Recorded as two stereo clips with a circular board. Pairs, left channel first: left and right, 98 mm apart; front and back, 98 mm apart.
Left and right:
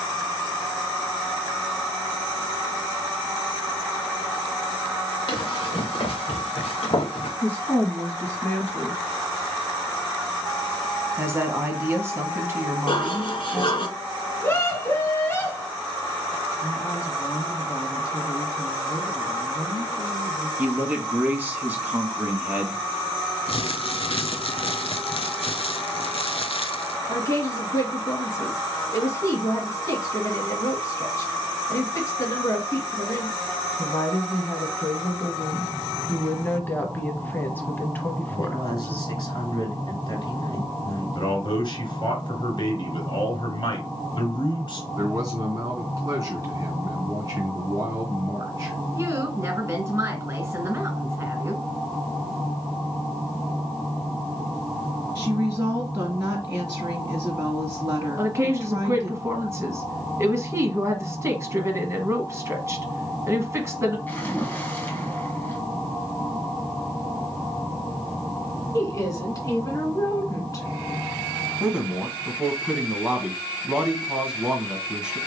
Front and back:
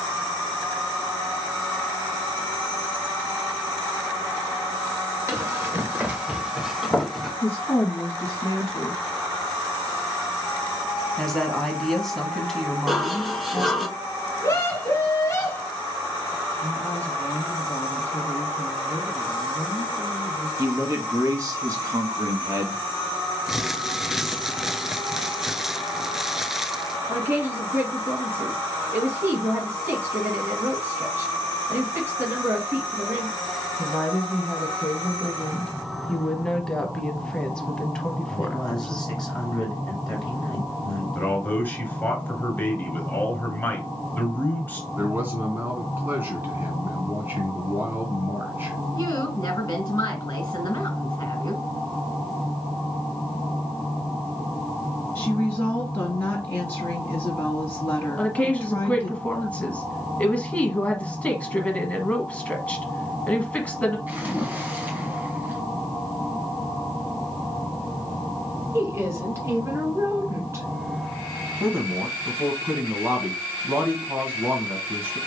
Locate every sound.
5.3 s running footsteps: 125° left, 1.7 m; by 7.3 s 85° left, 1.7 m
7.4 s a woman speaking: 40° left, 1.1 m
11.2 s a woman speaking: 85° right, 1.2 m
12.9 s dishes clattering: 90° left, 1.4 m
14.4 s a scream: 40° left, 1.8 m
16.6 s a woman speaking: 60° left, 1.6 m
20.6 s a man speaking: 150° right, 1.4 m
23.5 s crumpling: 95° left, 0.6 m
27.1 s a woman speaking: 125° left, 1.7 m
33.8 s a woman speaking: 70° left, 1.0 m
38.3 s a man speaking: 80° left, 2 m
41.1 s a man speaking: 70° left, 2 m
45.0 s a man speaking: 120° right, 2 m
48.9 s a woman speaking: 50° right, 2 m
55.1 s a woman speaking: 55° right, 1.3 m
58.2 s a woman speaking: 65° right, 1.1 m
64.1 s a splash: 135° left, 1.5 m
68.7 s a woman speaking: 130° left, 2.5 m
71.6 s a man speaking: 155° right, 1.2 m